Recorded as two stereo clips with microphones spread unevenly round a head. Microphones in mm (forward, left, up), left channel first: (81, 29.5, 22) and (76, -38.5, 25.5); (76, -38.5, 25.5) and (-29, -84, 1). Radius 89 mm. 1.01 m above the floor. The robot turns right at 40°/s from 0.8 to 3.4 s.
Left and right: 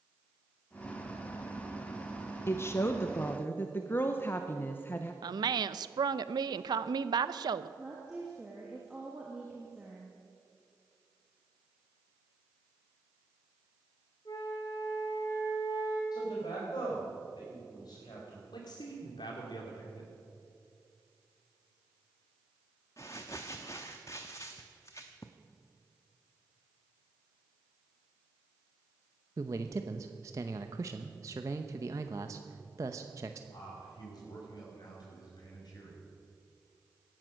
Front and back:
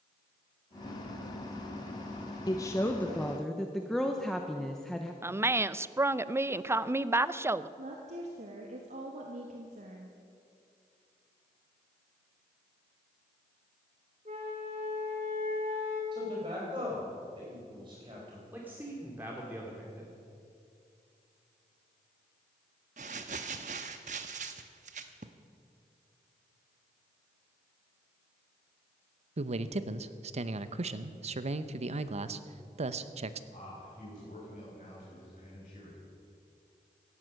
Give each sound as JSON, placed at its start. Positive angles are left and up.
{"t": 2.5, "sound": "a woman speaking", "azimuth_deg": 85, "distance_m": 0.7}
{"t": 5.2, "sound": "a woman speaking", "azimuth_deg": -95, "distance_m": 0.6}
{"t": 7.8, "sound": "a woman speaking", "azimuth_deg": -175, "distance_m": 1.3}
{"t": 14.2, "sound": "a flute", "azimuth_deg": 150, "distance_m": 2.0}
{"t": 16.1, "sound": "a man speaking", "azimuth_deg": 140, "distance_m": 4.0}
{"t": 18.5, "sound": "a man speaking", "azimuth_deg": 125, "distance_m": 2.5}
{"t": 23.0, "sound": "crumpling", "azimuth_deg": 155, "distance_m": 0.6}
{"t": 29.4, "sound": "a man speaking", "azimuth_deg": -150, "distance_m": 0.8}
{"t": 33.5, "sound": "a man speaking", "azimuth_deg": 75, "distance_m": 5.5}